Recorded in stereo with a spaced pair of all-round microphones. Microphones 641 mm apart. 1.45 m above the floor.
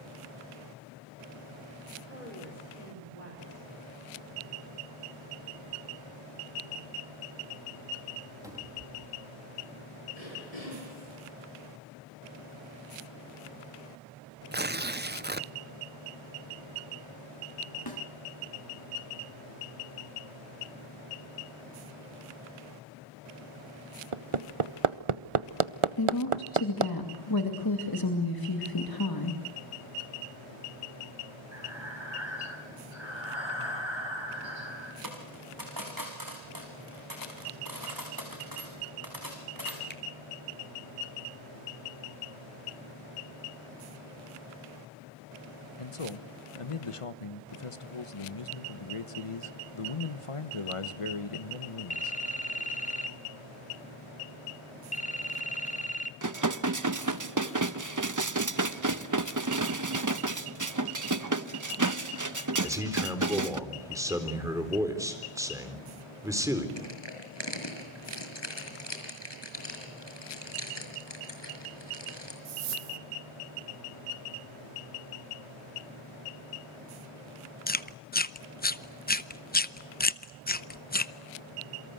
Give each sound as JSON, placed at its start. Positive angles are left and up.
{"t": 2.1, "sound": "a woman speaking", "side_deg": -90, "distance_m": 5.5}
{"t": 8.4, "sound": "a cupboard door", "side_deg": -5, "distance_m": 2.5}
{"t": 10.1, "sound": "throat clearing", "side_deg": -65, "distance_m": 9.5}
{"t": 14.5, "sound": "tearing paper", "side_deg": -15, "distance_m": 0.5}
{"t": 17.9, "sound": "a snare drum", "side_deg": 35, "distance_m": 2.5}
{"t": 24.1, "sound": "hammering", "side_deg": -50, "distance_m": 0.8}
{"t": 26.0, "sound": "a woman speaking", "side_deg": 35, "distance_m": 2.5}
{"t": 31.5, "sound": "breathing", "side_deg": -45, "distance_m": 5.0}
{"t": 35.0, "sound": "a dropped coin", "side_deg": -30, "distance_m": 4.5}
{"t": 39.9, "sound": "a finger snap", "side_deg": 15, "distance_m": 2.5}
{"t": 45.8, "sound": "a man speaking", "side_deg": 55, "distance_m": 1.3}
{"t": 51.9, "sound": "a phone ringing", "side_deg": 35, "distance_m": 1.7}
{"t": 56.2, "sound": "dishes clattering", "side_deg": -30, "distance_m": 0.7}
{"t": 62.6, "sound": "a man speaking", "side_deg": -5, "distance_m": 4.0}
{"t": 66.8, "sound": "crushing", "side_deg": 40, "distance_m": 4.5}
{"t": 72.5, "sound": "a whoosh", "side_deg": -80, "distance_m": 0.5}
{"t": 77.7, "sound": "chewing", "side_deg": 15, "distance_m": 0.6}